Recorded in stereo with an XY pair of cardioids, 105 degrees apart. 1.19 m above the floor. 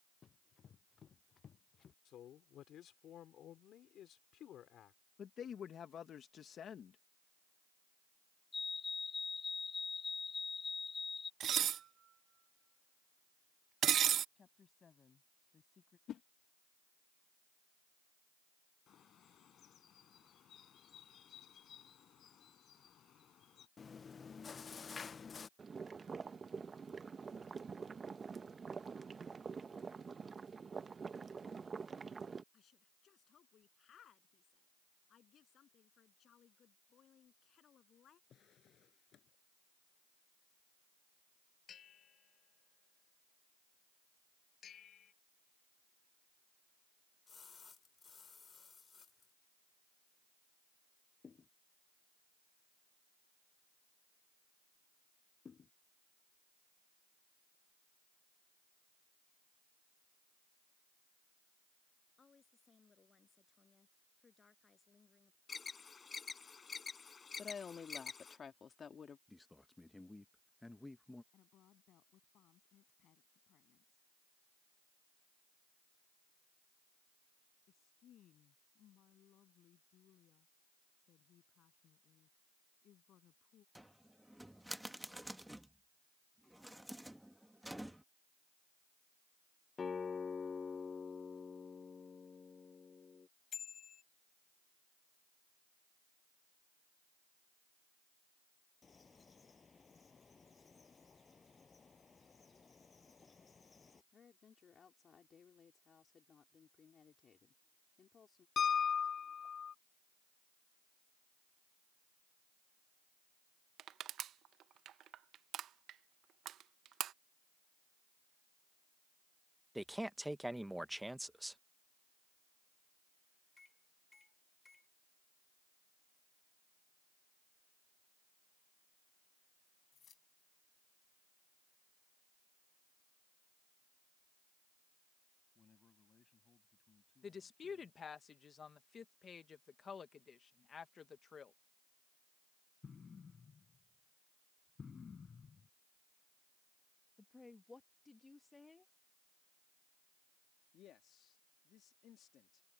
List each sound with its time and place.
0.2 s running footsteps: 50° left
2.0 s a man speaking: 70° left
5.2 s a man speaking: 55° left
8.5 s a fire alarm: 35° left
11.4 s dishes clattering: 60° right
14.3 s a woman speaking: 40° left
16.1 s a whoosh: 70° left
18.9 s a bird: 60° left
23.8 s chewing: 40° left
25.6 s boiling: 35° right
32.5 s a woman speaking: 55° left
38.3 s a drawer: 60° left
41.7 s a bell: 55° left
47.3 s a splash: 35° left
51.2 s a thud: 35° left
55.5 s a thud: 40° left
62.2 s a woman speaking: 35° left
65.5 s an alarm: 35° left
67.4 s a woman speaking: 40° left
69.3 s a man speaking: 10° left
71.3 s a woman speaking: 70° left
77.7 s a woman speaking: 65° left
83.8 s a cupboard door: 5° right
89.8 s a guitar: 35° left
93.5 s a bicycle bell: 60° left
98.8 s a bird: 30° left
104.1 s a woman speaking: 45° left
108.6 s a piano: 50° left
113.8 s crushing: 65° right
119.8 s a man speaking: 5° right
123.6 s a microwave: 25° left
129.9 s keys jangling: 50° left
135.6 s a man speaking: 40° left
137.2 s a woman speaking: 45° left
142.8 s an explosion: 40° left
147.2 s a woman speaking: 20° left
150.7 s a man speaking: 70° left